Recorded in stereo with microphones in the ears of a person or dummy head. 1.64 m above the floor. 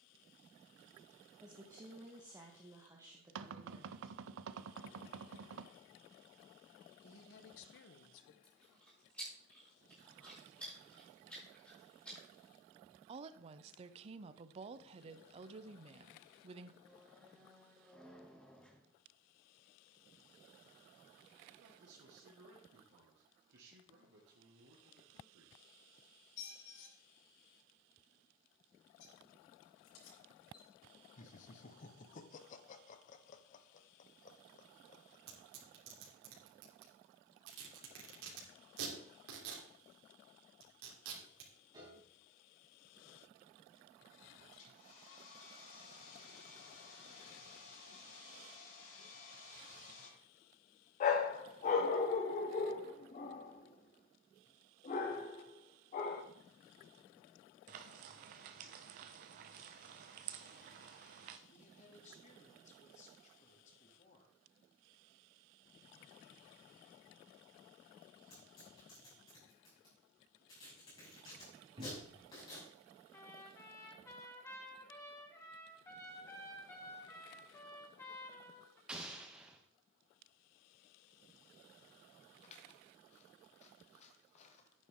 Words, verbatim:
As the two men sat in the hush of the coming night. He had experience with it. All at once there came up a bald-headed elderly man with in- This was cigarette coupons to shoot rabbits when we worked in the country.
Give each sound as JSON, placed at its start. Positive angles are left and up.
{"t": 1.4, "sound": "a woman speaking", "side_deg": -15, "distance_m": 1.4}
{"t": 3.4, "sound": "knocking", "side_deg": -70, "distance_m": 0.7}
{"t": 7.0, "sound": "a woman speaking", "side_deg": 65, "distance_m": 1.1}
{"t": 8.4, "sound": "chewing", "side_deg": 5, "distance_m": 6.5}
{"t": 13.1, "sound": "a woman speaking", "side_deg": -35, "distance_m": 0.6}
{"t": 16.8, "sound": "a squeak", "side_deg": 5, "distance_m": 6.0}
{"t": 21.5, "sound": "a man speaking", "side_deg": -60, "distance_m": 1.9}
{"t": 26.4, "sound": "a squeak", "side_deg": 60, "distance_m": 5.0}
{"t": 29.8, "sound": "keys jangling", "side_deg": 80, "distance_m": 4.5}
{"t": 31.2, "sound": "laughter", "side_deg": 45, "distance_m": 1.1}
{"t": 35.3, "sound": "tearing paper", "side_deg": -70, "distance_m": 3.0}
{"t": 41.7, "sound": "a piano", "side_deg": -20, "distance_m": 5.0}
{"t": 44.5, "sound": "a hair dryer", "side_deg": 70, "distance_m": 5.0}
{"t": 51.0, "sound": "a dog barking", "side_deg": 30, "distance_m": 1.1}
{"t": 57.7, "sound": "frying", "side_deg": -40, "distance_m": 0.7}
{"t": 61.5, "sound": "a woman speaking", "side_deg": 40, "distance_m": 2.5}
{"t": 68.3, "sound": "tearing paper", "side_deg": 25, "distance_m": 6.5}
{"t": 71.8, "sound": "a cupboard door", "side_deg": -25, "distance_m": 2.0}
{"t": 73.1, "sound": "a trumpet", "side_deg": 15, "distance_m": 2.0}
{"t": 78.9, "sound": "an explosion", "side_deg": -5, "distance_m": 0.9}
{"t": 82.4, "sound": "scissors", "side_deg": 40, "distance_m": 1.2}